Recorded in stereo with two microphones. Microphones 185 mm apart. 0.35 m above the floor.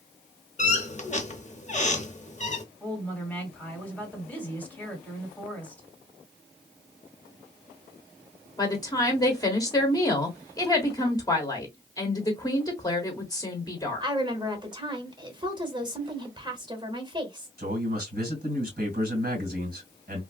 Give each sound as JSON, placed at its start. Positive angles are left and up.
{"t": 0.6, "sound": "a squeak", "side_deg": 40, "distance_m": 0.6}
{"t": 2.8, "sound": "a woman speaking", "side_deg": 10, "distance_m": 1.6}
{"t": 8.6, "sound": "a woman speaking", "side_deg": 20, "distance_m": 1.1}
{"t": 14.0, "sound": "a woman speaking", "side_deg": -25, "distance_m": 1.0}
{"t": 17.6, "sound": "a man speaking", "side_deg": -50, "distance_m": 2.5}